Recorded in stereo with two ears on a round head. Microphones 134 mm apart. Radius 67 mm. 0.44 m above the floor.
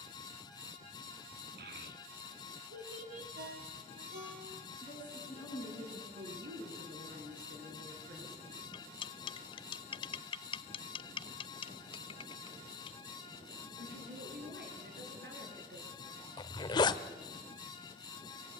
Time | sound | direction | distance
1.6 | a child speaking | 70° right (ahead or behind) | 4 m
3.4 | a ringtone | 65° right (ahead or behind) | 6.5 m
4.8 | a woman speaking | 10° left (ahead or behind) | 6 m
6.2 | a woman speaking | 65° right (ahead or behind) | 6 m
8.7 | cutlery clinking | 35° left (ahead or behind) | 0.5 m
13.8 | a woman speaking | 65° right (ahead or behind) | 8 m
16.4 | a zipper | 30° left (ahead or behind) | 1.0 m